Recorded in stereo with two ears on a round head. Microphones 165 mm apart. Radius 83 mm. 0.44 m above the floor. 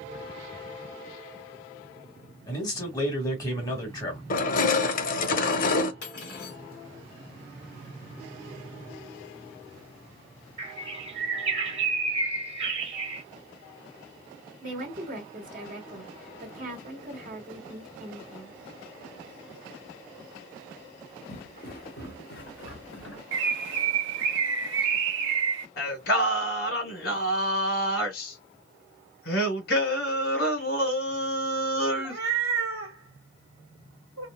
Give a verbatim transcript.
An instant later, there came another tremor. They went to breakfast directly, but Catherine could hardly eat anything. Elkaar Lars! Elkaar Lars!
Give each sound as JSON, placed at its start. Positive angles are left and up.
{"t": 2.5, "sound": "a man speaking", "side_deg": 20, "distance_m": 1.7}
{"t": 4.3, "sound": "crushing", "side_deg": 50, "distance_m": 0.7}
{"t": 6.0, "sound": "cutlery clinking", "side_deg": 60, "distance_m": 2.0}
{"t": 10.6, "sound": "a bird", "side_deg": -35, "distance_m": 1.1}
{"t": 14.6, "sound": "a woman speaking", "side_deg": -45, "distance_m": 1.6}
{"t": 21.3, "sound": "footsteps", "side_deg": 40, "distance_m": 1.7}
{"t": 23.3, "sound": "a bird", "side_deg": -70, "distance_m": 0.7}
{"t": 25.8, "sound": "singing", "side_deg": 55, "distance_m": 2.0}
{"t": 32.0, "sound": "a cat meowing", "side_deg": -85, "distance_m": 1.5}